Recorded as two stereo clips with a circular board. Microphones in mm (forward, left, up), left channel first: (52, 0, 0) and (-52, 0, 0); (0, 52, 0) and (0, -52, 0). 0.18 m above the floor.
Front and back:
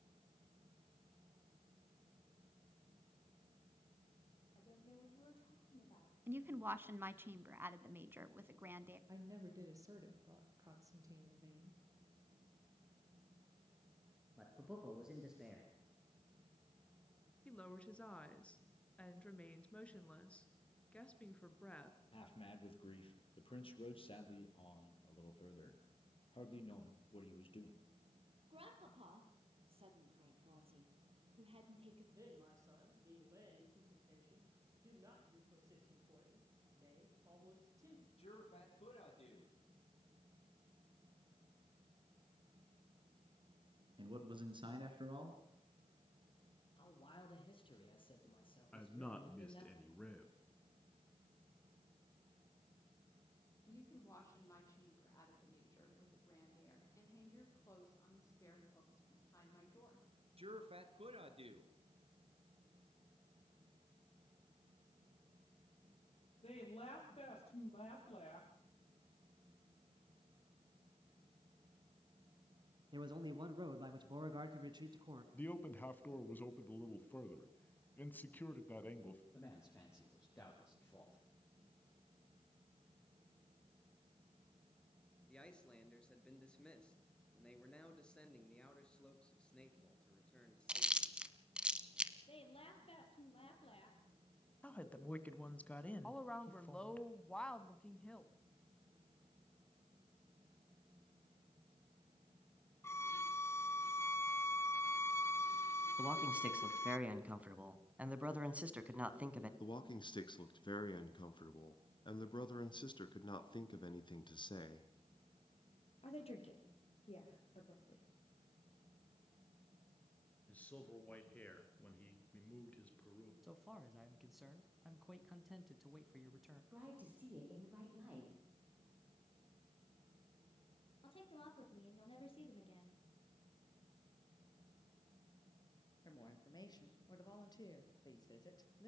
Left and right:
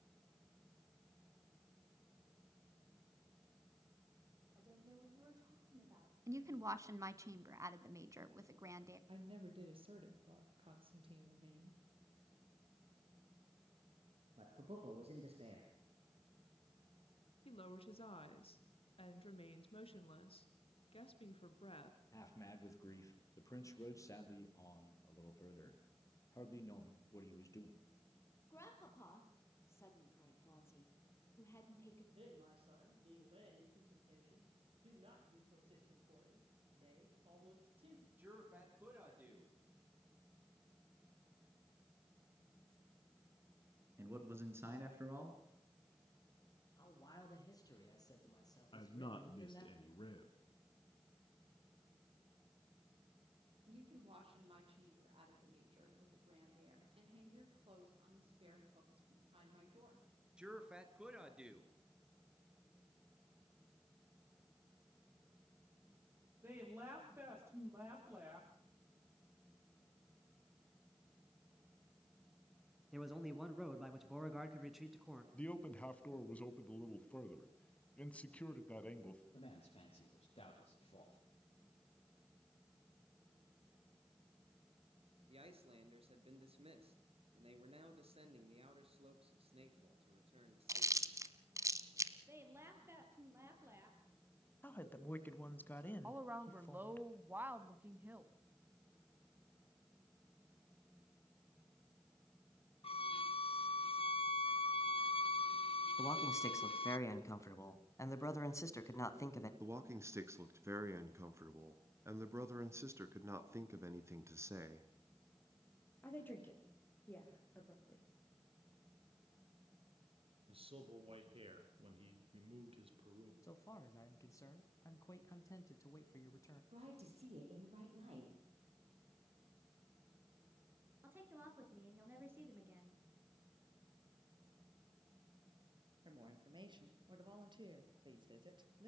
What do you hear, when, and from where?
4.5 s a woman speaking: 35° right, 9.5 m
6.3 s a woman speaking: 125° right, 1.2 m
9.1 s a woman speaking: 120° right, 4.5 m
14.4 s a man speaking: 95° right, 4 m
17.4 s a woman speaking: 80° left, 2.5 m
22.1 s a man speaking: 30° left, 3.5 m
28.5 s a woman speaking: 155° left, 4.5 m
32.1 s a man speaking: 120° right, 9 m
38.2 s a man speaking: 20° right, 8 m
44.0 s a man speaking: 155° right, 3 m
46.8 s a man speaking: 35° left, 4 m
48.7 s a man speaking: 75° left, 1.5 m
53.7 s a woman speaking: 60° right, 7.5 m
60.4 s a man speaking: 170° right, 2.5 m
66.4 s a woman speaking: 25° right, 9 m
72.9 s a man speaking: straight behind, 1.7 m
75.3 s a man speaking: 35° left, 1.7 m
79.3 s a man speaking: 65° left, 5 m
85.3 s a man speaking: 80° right, 3.5 m
90.7 s chewing: 105° right, 1.2 m
92.3 s a woman speaking: 25° right, 5 m
94.6 s a woman speaking: 50° left, 1.7 m
96.0 s a woman speaking: 65° right, 1.1 m
102.8 s a violin: 65° left, 0.5 m
106.0 s a man speaking: 115° left, 1.8 m
109.6 s a man speaking: 30° right, 1.8 m
116.0 s a woman speaking: 20° left, 4.5 m
120.5 s a man speaking: 75° right, 3.5 m
123.4 s a man speaking: 95° left, 1.3 m
126.7 s a woman speaking: 105° right, 8.5 m
131.0 s a woman speaking: 20° right, 3.5 m
136.1 s a woman speaking: 50° right, 3.5 m